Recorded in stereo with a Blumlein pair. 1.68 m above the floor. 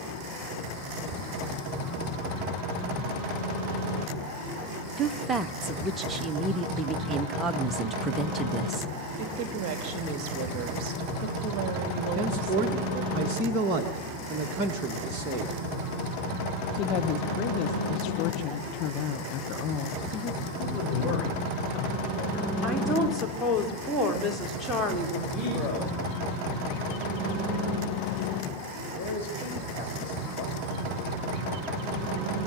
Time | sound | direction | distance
5.0 | a woman speaking | 15° right | 1.2 m
9.2 | a woman speaking | 35° right | 3 m
12.2 | a man speaking | 20° right | 2.5 m
16.8 | a woman speaking | 35° left | 1.7 m
20.6 | a man speaking | 30° left | 8.5 m
22.6 | a woman speaking | straight ahead | 5 m
25.3 | a man speaking | 15° left | 7.5 m
29.0 | a man speaking | 65° left | 8 m